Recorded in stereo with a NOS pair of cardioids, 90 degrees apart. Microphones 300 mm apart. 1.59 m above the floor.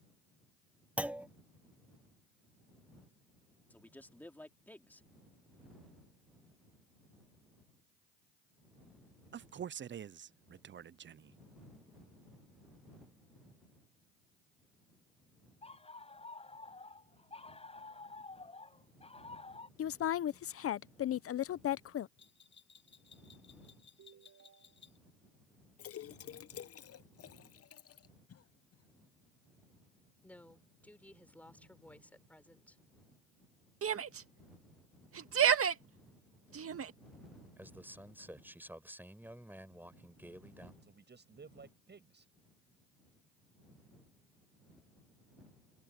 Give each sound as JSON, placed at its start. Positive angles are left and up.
{"t": 1.0, "sound": "a clunk", "azimuth_deg": -5}
{"t": 3.7, "sound": "a man speaking", "azimuth_deg": 5}
{"t": 9.3, "sound": "a man speaking", "azimuth_deg": -40}
{"t": 15.6, "sound": "a dog barking", "azimuth_deg": 20}
{"t": 19.8, "sound": "a woman speaking", "azimuth_deg": 50}
{"t": 22.2, "sound": "a bell", "azimuth_deg": 40}
{"t": 24.0, "sound": "a ringtone", "azimuth_deg": -55}
{"t": 25.8, "sound": "a splash", "azimuth_deg": 55}
{"t": 28.3, "sound": "a cough", "azimuth_deg": 55}
{"t": 30.2, "sound": "a woman speaking", "azimuth_deg": 5}
{"t": 33.8, "sound": "a shout", "azimuth_deg": -50}
{"t": 37.6, "sound": "a man speaking", "azimuth_deg": -5}
{"t": 40.8, "sound": "a man speaking", "azimuth_deg": -35}